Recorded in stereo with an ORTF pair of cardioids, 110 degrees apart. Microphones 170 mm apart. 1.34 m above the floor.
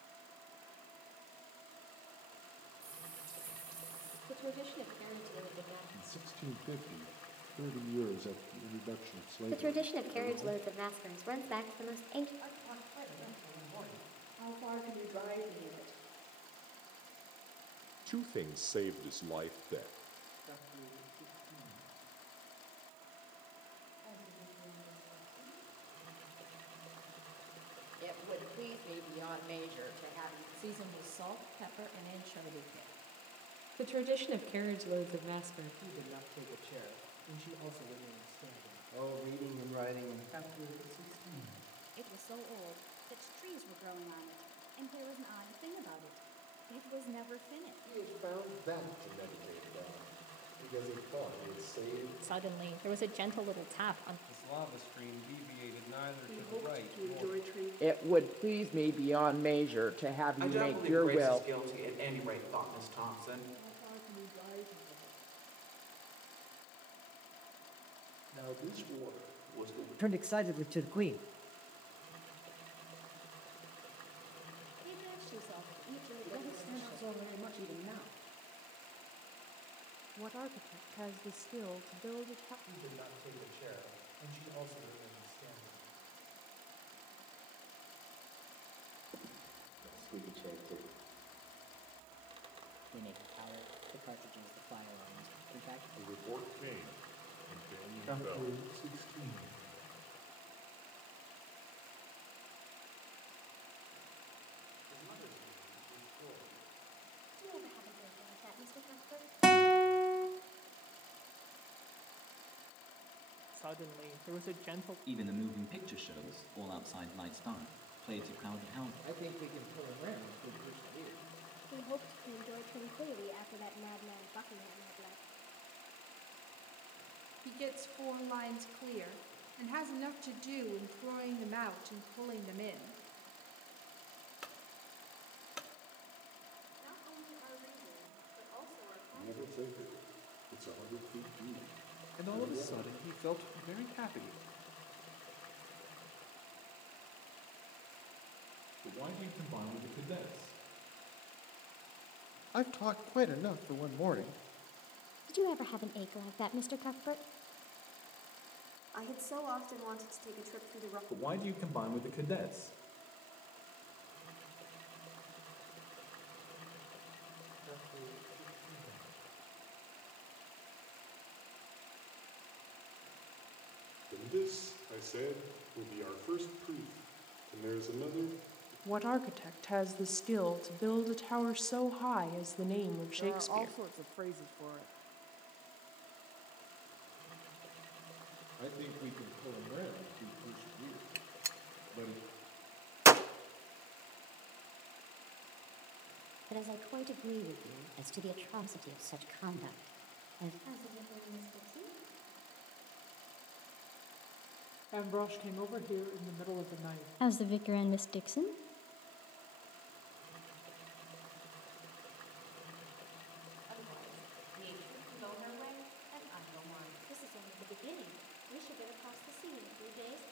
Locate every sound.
2.8 s a running tap: 65° right, 4.5 m
4.3 s a woman speaking: 35° right, 3 m
5.9 s a man speaking: 15° right, 1.2 m
9.5 s a woman speaking: 10° right, 1.9 m
12.4 s a man speaking: 50° right, 5 m
14.4 s a woman speaking: 60° right, 3 m
18.1 s a man speaking: 30° right, 0.5 m
20.5 s a man speaking: 40° right, 3.5 m
24.0 s a woman speaking: 60° right, 5 m
28.0 s a woman speaking: 60° right, 2.5 m
30.6 s a woman speaking: 65° right, 1.8 m
33.8 s a woman speaking: 45° right, 1.6 m
35.8 s a man speaking: 45° right, 1.8 m
38.9 s a man speaking: 65° right, 3 m
40.3 s a man speaking: 15° right, 3 m
42.0 s a woman speaking: 45° right, 1.5 m
47.9 s a man speaking: 65° right, 5 m
52.2 s a woman speaking: 55° right, 0.9 m
54.3 s a man speaking: 65° left, 1.3 m
56.3 s a woman speaking: 10° right, 3.5 m
57.8 s a woman speaking: 10° right, 0.6 m
60.4 s a woman speaking: 55° right, 4.5 m
63.6 s a woman speaking: 65° right, 1.9 m
68.3 s a man speaking: 60° right, 3.5 m
70.0 s a man speaking: 5° right, 0.6 m
74.8 s a woman speaking: 40° right, 3 m
76.2 s a man speaking: 25° right, 2.5 m
80.2 s a woman speaking: 5° right, 0.6 m
82.7 s a man speaking: 55° right, 5 m
89.1 s a squeak: 35° right, 2 m
92.9 s a man speaking: 40° right, 1.7 m
96.0 s a man speaking: 20° right, 2.5 m
98.1 s a man speaking: 40° right, 4 m
104.9 s a man speaking: 60° right, 5 m
107.3 s a woman speaking: 15° right, 3 m
109.4 s a guitar: 5° right, 1.4 m
113.5 s a woman speaking: 10° right, 0.9 m
115.1 s a man speaking: 5° right, 2.5 m
119.0 s a man speaking: 55° right, 2.5 m
121.7 s a woman speaking: 25° left, 0.9 m
127.5 s a woman speaking: 65° right, 1.7 m
134.4 s a clunk: 5° right, 1.8 m
136.8 s a woman speaking: 60° right, 4.5 m
139.1 s a man speaking: 55° right, 3.5 m
142.2 s a man speaking: 70° left, 0.8 m
148.8 s a man speaking: 65° right, 4.5 m
152.5 s a man speaking: 65° left, 0.8 m
155.3 s a woman speaking: 30° left, 0.7 m
158.9 s a woman speaking: 15° right, 2.5 m
161.1 s a man speaking: 15° left, 1.5 m
167.7 s a man speaking: 60° right, 4 m
174.1 s a man speaking: 40° right, 4.5 m
178.8 s a woman speaking: 5° left, 1.2 m
183.2 s a woman speaking: 55° right, 0.5 m
188.6 s a man speaking: 45° right, 2.5 m
191.2 s a gunshot: 15° right, 0.5 m
196.5 s a woman speaking: 55° right, 1.2 m
200.7 s a woman speaking: 50° right, 4 m
204.9 s a woman speaking: 25° left, 1.1 m
207.2 s a woman speaking: 35° left, 0.7 m
213.7 s a woman speaking: 50° right, 4.5 m
217.1 s a woman speaking: 45° right, 3 m